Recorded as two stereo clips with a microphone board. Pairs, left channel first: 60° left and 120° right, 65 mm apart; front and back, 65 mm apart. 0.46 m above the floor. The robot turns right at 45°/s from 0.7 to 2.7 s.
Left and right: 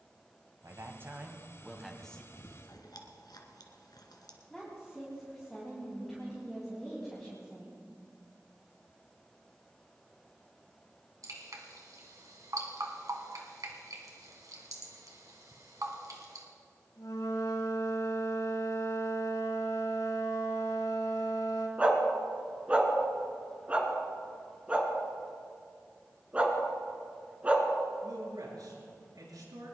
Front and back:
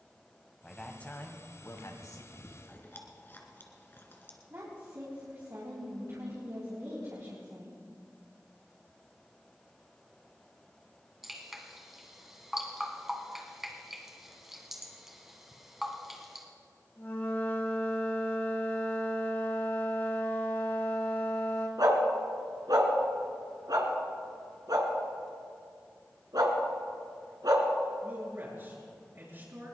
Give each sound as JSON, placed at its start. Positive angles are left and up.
{"t": 0.6, "sound": "a man speaking", "azimuth_deg": -85, "distance_m": 2.5}
{"t": 2.3, "sound": "chewing", "azimuth_deg": 40, "distance_m": 1.7}
{"t": 4.5, "sound": "a woman speaking", "azimuth_deg": 150, "distance_m": 3.5}
{"t": 11.2, "sound": "dripping", "azimuth_deg": -95, "distance_m": 2.5}
{"t": 17.0, "sound": "a flute", "azimuth_deg": 55, "distance_m": 4.5}
{"t": 21.8, "sound": "a dog barking", "azimuth_deg": 170, "distance_m": 2.0}
{"t": 28.0, "sound": "a man speaking", "azimuth_deg": -125, "distance_m": 6.0}